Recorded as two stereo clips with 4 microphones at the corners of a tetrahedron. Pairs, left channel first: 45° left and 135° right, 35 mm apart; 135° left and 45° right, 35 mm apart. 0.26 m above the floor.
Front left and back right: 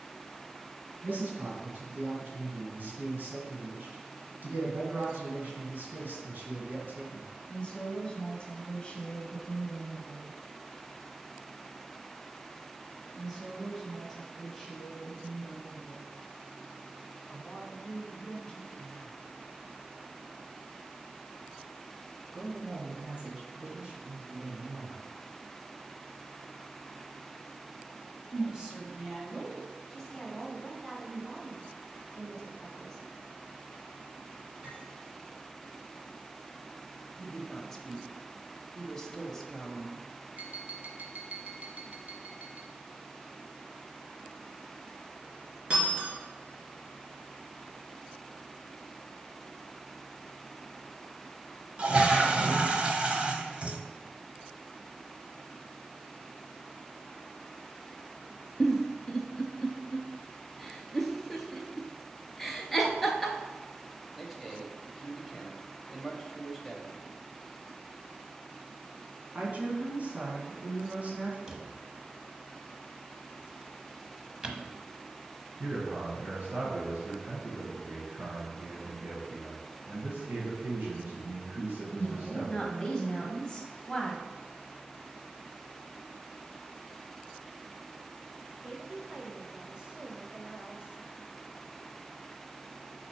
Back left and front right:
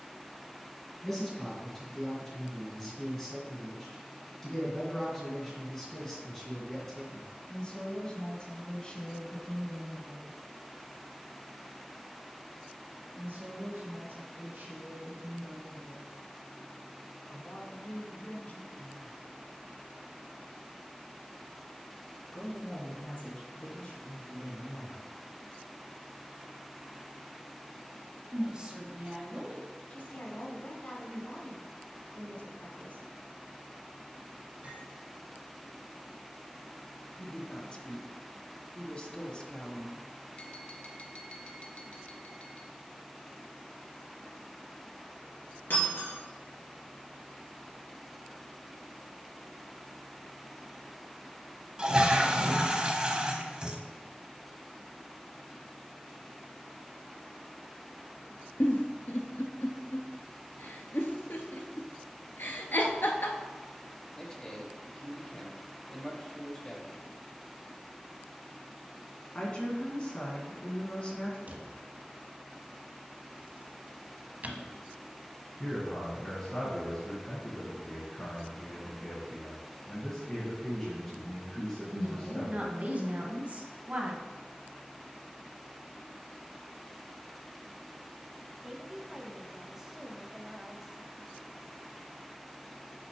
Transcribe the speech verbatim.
Missus Potter took the opportunity of the skiing subterfuge to get a better observation of the space than she had yet taken. And so it was not where she had been in. And so it was not where she had been in. About you, going along the passage, British and more. Most certainly I would. Just get all the breath out of your body. And look at that person. He did not speak. He was still scowling. I drew her aside in the most natural. Hereupon Aristobulus repented of the great charm he had in Boeotia, and this gave occasion to the increase of his discovery. Not in these mountains. Why? If you fight again, still with their eyes.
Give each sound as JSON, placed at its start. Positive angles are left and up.
{"t": 1.0, "sound": "a man speaking", "azimuth_deg": -145, "distance_m": 2.5}
{"t": 7.5, "sound": "a woman speaking", "azimuth_deg": 90, "distance_m": 1.8}
{"t": 13.1, "sound": "a woman speaking", "azimuth_deg": -55, "distance_m": 3.0}
{"t": 17.3, "sound": "a woman speaking", "azimuth_deg": 115, "distance_m": 1.7}
{"t": 22.3, "sound": "a man speaking", "azimuth_deg": 170, "distance_m": 2.5}
{"t": 28.3, "sound": "a woman speaking", "azimuth_deg": -85, "distance_m": 1.7}
{"t": 29.9, "sound": "a woman speaking", "azimuth_deg": 125, "distance_m": 1.9}
{"t": 34.6, "sound": "cutlery clinking", "azimuth_deg": -95, "distance_m": 3.0}
{"t": 37.2, "sound": "a woman speaking", "azimuth_deg": 115, "distance_m": 1.1}
{"t": 40.4, "sound": "tapping", "azimuth_deg": -175, "distance_m": 1.1}
{"t": 45.7, "sound": "breaking glass", "azimuth_deg": 165, "distance_m": 2.5}
{"t": 51.8, "sound": "a toilet flushing", "azimuth_deg": -95, "distance_m": 0.9}
{"t": 58.6, "sound": "a giggle", "azimuth_deg": 130, "distance_m": 1.0}
{"t": 64.2, "sound": "a man speaking", "azimuth_deg": 135, "distance_m": 1.3}
{"t": 69.3, "sound": "a woman speaking", "azimuth_deg": -170, "distance_m": 2.0}
{"t": 71.5, "sound": "a drawer", "azimuth_deg": -65, "distance_m": 0.9}
{"t": 75.6, "sound": "a man speaking", "azimuth_deg": -150, "distance_m": 2.0}
{"t": 81.9, "sound": "a woman speaking", "azimuth_deg": -30, "distance_m": 1.8}
{"t": 88.6, "sound": "a woman speaking", "azimuth_deg": -115, "distance_m": 1.0}